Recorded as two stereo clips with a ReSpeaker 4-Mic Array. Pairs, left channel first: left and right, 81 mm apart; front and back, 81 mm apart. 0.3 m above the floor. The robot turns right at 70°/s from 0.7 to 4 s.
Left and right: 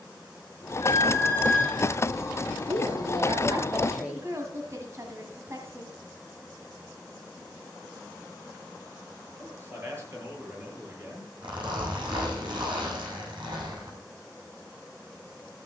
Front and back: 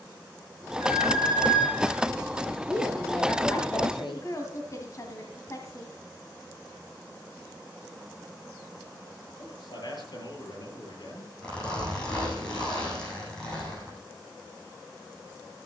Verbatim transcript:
Girls looked at each other in perplexity. So I asked them over and over again.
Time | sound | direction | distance
0.8 | a squeak | 125° left | 5.5 m
2.7 | a woman speaking | 110° right | 6 m
4.1 | a woman speaking | 45° right | 1.9 m
9.4 | a man speaking | 30° right | 6 m
11.4 | a zipper | 80° right | 8.5 m